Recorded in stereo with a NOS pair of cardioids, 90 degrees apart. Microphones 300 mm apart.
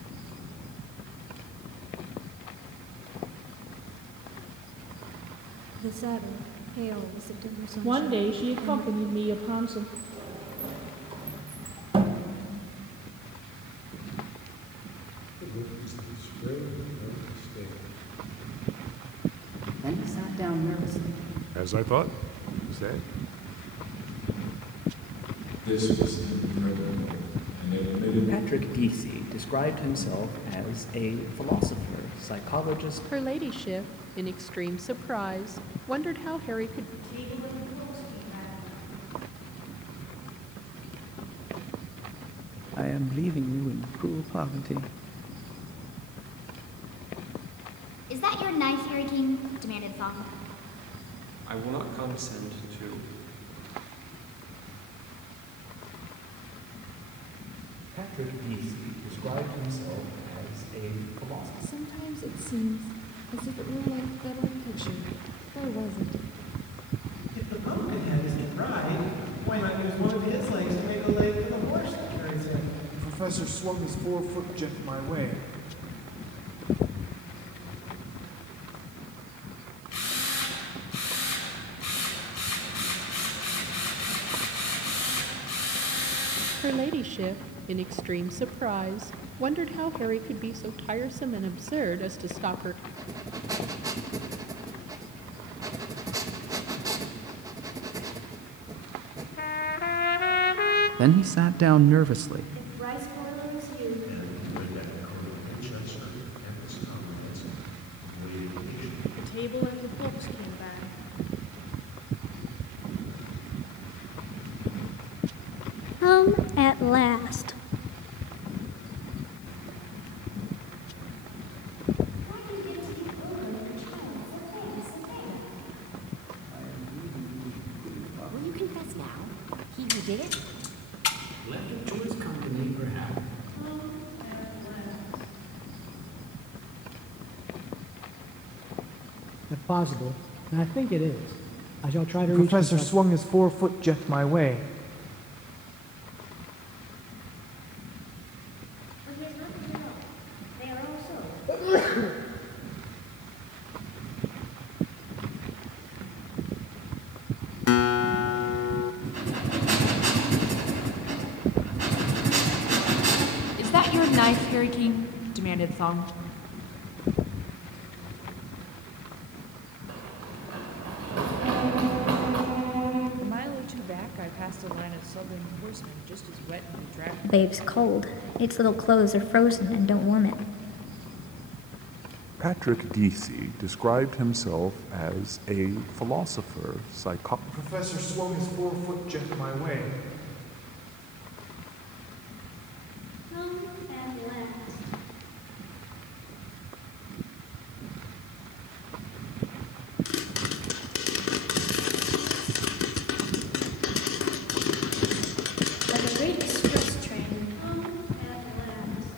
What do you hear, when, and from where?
5.8 s a woman speaking: 65° right, 1.7 m
7.8 s a woman speaking: 15° right, 1.3 m
10.0 s a sliding door: 20° right, 1.6 m
15.4 s a man speaking: 35° left, 4.5 m
19.8 s a man speaking: 10° right, 4 m
21.6 s a man speaking: 65° right, 0.6 m
25.6 s a man speaking: 65° left, 7 m
28.3 s a man speaking: 30° left, 1.6 m
33.1 s a woman speaking: straight ahead, 0.8 m
37.0 s a woman speaking: 65° left, 7.5 m
42.8 s a man speaking: straight ahead, 0.5 m
48.1 s a woman speaking: 65° left, 1.8 m
51.5 s a man speaking: 60° right, 2.5 m
57.9 s a man speaking: 25° right, 5.5 m
61.6 s a woman speaking: 15° left, 2 m
67.3 s a man speaking: 60° left, 7 m
72.9 s a man speaking: 15° right, 1.8 m
79.9 s a drill: 65° left, 8.5 m
86.6 s a woman speaking: 25° right, 0.8 m
92.8 s breathing: 10° right, 1.5 m
99.4 s a trumpet: 35° left, 0.8 m
101.0 s a man speaking: 50° right, 0.7 m
102.5 s a woman speaking: 55° right, 5 m
104.1 s a man speaking: 65° left, 8 m
109.2 s a woman speaking: 40° left, 1.3 m
116.0 s a woman speaking: 50° left, 0.5 m
122.2 s a woman speaking: 65° left, 8.5 m
126.5 s a man speaking: 15° right, 4 m
128.3 s a woman speaking: 60° right, 1.2 m
129.9 s a splash: 55° left, 1.3 m
131.4 s a man speaking: 50° right, 4.5 m
133.5 s a woman speaking: 60° left, 6 m
139.5 s a man speaking: 5° left, 0.8 m
142.3 s a man speaking: straight ahead, 0.6 m
149.1 s a woman speaking: 35° left, 4 m
151.5 s a sneeze: 25° left, 1.1 m
157.7 s a guitar: 55° left, 0.7 m
159.0 s breathing: 25° right, 5.5 m
163.6 s a woman speaking: 60° left, 1.1 m
169.9 s running footsteps: 55° right, 5.5 m
171.4 s a violin: 25° right, 2.5 m
173.2 s a woman speaking: 30° right, 1.5 m
177.2 s a woman speaking: 45° left, 0.9 m
182.4 s a man speaking: 10° right, 0.5 m
187.5 s a man speaking: 5° right, 5 m
193.3 s a woman speaking: 40° left, 5 m
200.1 s a pop: 50° left, 0.8 m
205.9 s a woman speaking: 35° left, 3.5 m
207.6 s a woman speaking: 50° left, 5.5 m